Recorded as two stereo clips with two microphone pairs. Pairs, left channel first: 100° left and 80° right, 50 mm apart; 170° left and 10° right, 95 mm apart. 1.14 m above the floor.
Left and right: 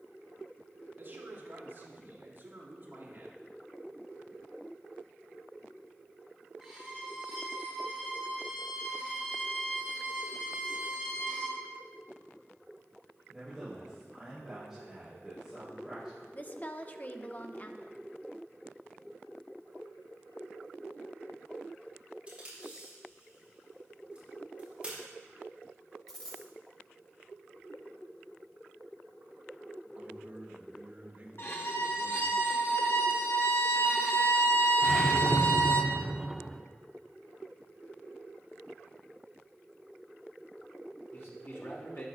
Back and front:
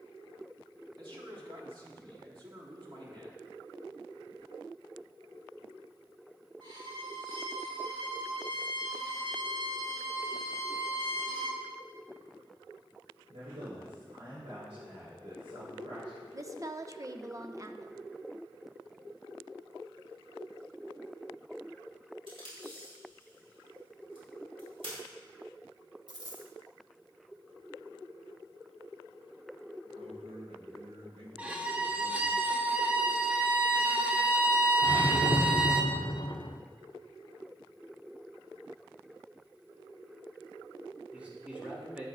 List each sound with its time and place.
1.0 s a man speaking: 40° right, 2.5 m
6.6 s a violin: 10° left, 5 m
13.3 s a man speaking: straight ahead, 4 m
16.3 s a woman speaking: 45° left, 0.6 m
22.3 s tape being pulled: 10° right, 4.5 m
26.1 s a dropped coin: 20° left, 1.9 m
30.0 s a man speaking: 25° right, 1.6 m
31.4 s a violin: 70° left, 0.9 m
34.8 s a whoosh: 165° right, 0.6 m
41.1 s a man speaking: 70° left, 3 m